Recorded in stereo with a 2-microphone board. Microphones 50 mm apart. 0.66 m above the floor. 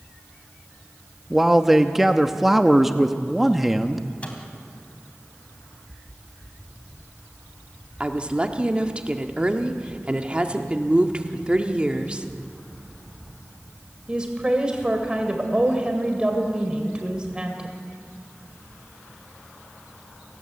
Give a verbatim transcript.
while they gather flowers with one hand. I was lucky enough to get it early, and it hasn't been moved for thirty years. He is praised for a kind of O. Henry double meaning to his antic.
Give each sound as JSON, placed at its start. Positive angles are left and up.
{"t": 1.3, "sound": "a man speaking", "side_deg": -5, "distance_m": 1.0}
{"t": 4.2, "sound": "a microwave", "side_deg": 30, "distance_m": 3.0}
{"t": 8.0, "sound": "a woman speaking", "side_deg": -20, "distance_m": 1.6}
{"t": 14.1, "sound": "a woman speaking", "side_deg": -20, "distance_m": 2.5}